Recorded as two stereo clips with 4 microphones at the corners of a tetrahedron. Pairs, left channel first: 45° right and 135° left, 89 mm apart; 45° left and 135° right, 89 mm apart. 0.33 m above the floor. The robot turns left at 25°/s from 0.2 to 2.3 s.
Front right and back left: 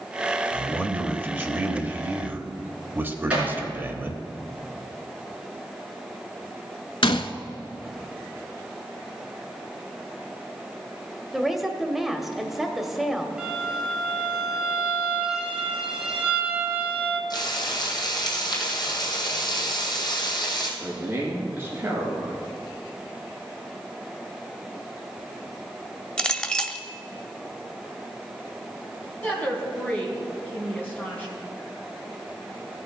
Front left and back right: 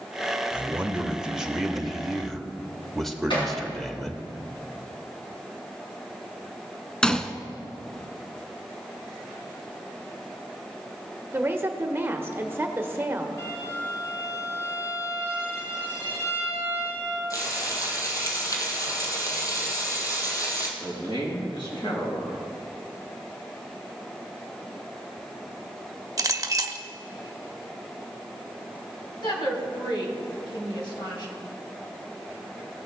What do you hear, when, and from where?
0.5 s a man speaking: 170° left, 0.9 m; by 4.2 s 125° left, 0.9 m
3.3 s hammering: 60° left, 3.5 m
7.0 s a gunshot: 35° right, 0.6 m
11.3 s a woman speaking: 140° right, 0.9 m
13.4 s a violin: 65° left, 1.6 m
17.3 s frying: 10° right, 1.7 m
20.8 s a man speaking: 70° left, 4 m
26.2 s a clink: 115° right, 0.6 m
29.2 s a woman speaking: 25° left, 3 m